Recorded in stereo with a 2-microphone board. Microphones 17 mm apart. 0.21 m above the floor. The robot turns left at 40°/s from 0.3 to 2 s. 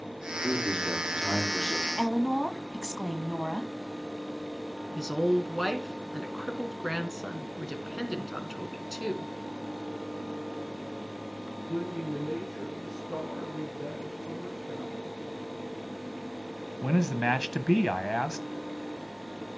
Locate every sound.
0.4 s a man speaking: 10° right, 6 m; by 1.9 s 65° right, 6 m
2.0 s a woman speaking: centre (ahead or behind), 1.5 m; by 3.7 s 5° right (ahead or behind), 1.5 m
5.0 s a woman speaking: 10° left (ahead or behind), 2.5 m
11.7 s a man speaking: 30° right (ahead or behind), 7 m
16.8 s a man speaking: 5° left (ahead or behind), 1.0 m